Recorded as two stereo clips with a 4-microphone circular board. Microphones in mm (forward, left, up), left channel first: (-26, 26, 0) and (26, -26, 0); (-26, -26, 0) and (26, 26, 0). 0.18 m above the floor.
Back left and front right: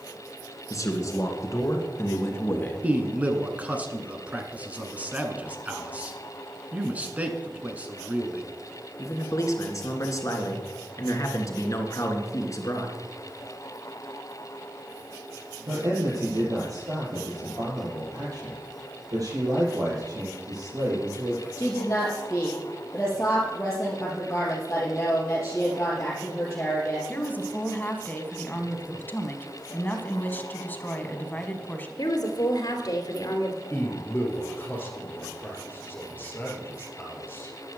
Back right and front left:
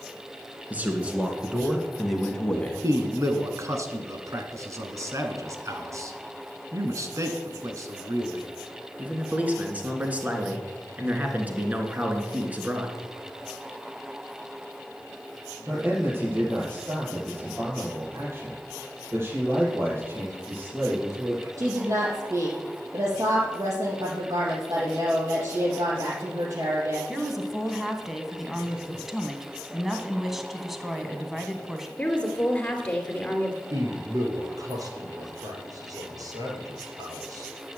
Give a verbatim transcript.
The servants locked the door, and they went away. He little accustomed to the practices of the savages, Alice. You mistake the place severely. Even the policeman slumbered slyly, and there happened to be no prowling thieves abroad. Her enmity did not stop at this abominable passion, but she likewise changed the slave into a... She did not speak, but a soft rustling of her garments let him know that she had gone back to her chair again. Here was a full half day for the Army of the Potomac, enough in which to destroy a divided portion. Here was a full half day for the Army of the Potomac. He little accustomed to the practices of the savages, Alice.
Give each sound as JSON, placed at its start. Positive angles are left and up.
{"t": 0.7, "sound": "a man speaking", "azimuth_deg": 105, "distance_m": 2.5}
{"t": 2.8, "sound": "a man speaking", "azimuth_deg": 20, "distance_m": 1.5}
{"t": 9.0, "sound": "a man speaking", "azimuth_deg": 110, "distance_m": 2.5}
{"t": 15.7, "sound": "a man speaking", "azimuth_deg": -15, "distance_m": 6.0}
{"t": 21.6, "sound": "a woman speaking", "azimuth_deg": 75, "distance_m": 3.0}
{"t": 27.1, "sound": "a woman speaking", "azimuth_deg": 125, "distance_m": 1.4}
{"t": 32.0, "sound": "a woman speaking", "azimuth_deg": 150, "distance_m": 2.5}
{"t": 33.7, "sound": "a man speaking", "azimuth_deg": 75, "distance_m": 4.0}